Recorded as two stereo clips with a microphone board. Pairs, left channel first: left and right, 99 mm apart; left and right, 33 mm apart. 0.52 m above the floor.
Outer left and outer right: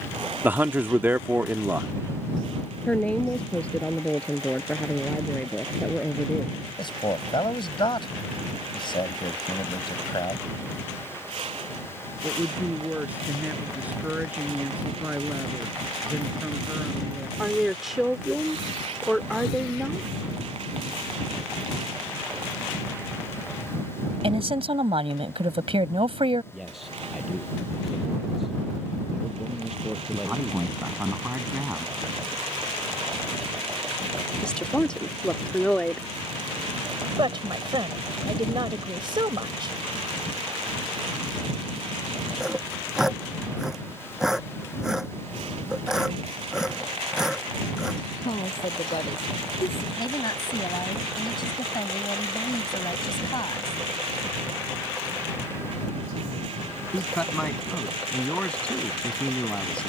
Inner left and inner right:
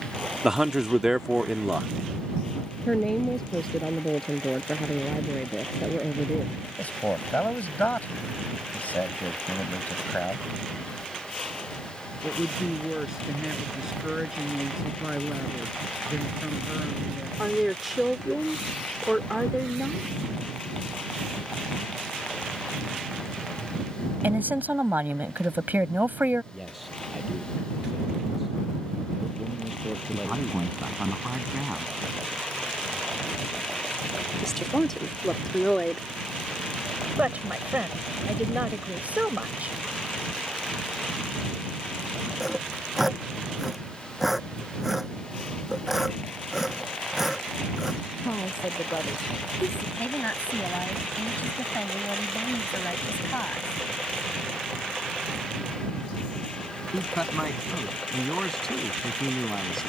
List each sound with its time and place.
0.4 s a man speaking: 20° right (ahead or behind)
2.9 s a woman speaking: 15° left (ahead or behind)
6.8 s a man speaking: 55° left (ahead or behind)
12.2 s a woman speaking: 15° right (ahead or behind)
17.4 s a woman speaking: 5° right (ahead or behind)
24.2 s a woman speaking: 70° right (ahead or behind)
26.5 s a man speaking: 5° right (ahead or behind)
30.1 s a man speaking: 20° right (ahead or behind)
34.4 s a woman speaking: 10° left (ahead or behind)
37.2 s a woman speaking: 55° right (ahead or behind)
42.4 s sawing: 5° right (ahead or behind)
48.2 s a woman speaking: 65° left (ahead or behind)
50.0 s a woman speaking: 50° left (ahead or behind)
56.9 s a man speaking: 10° left (ahead or behind)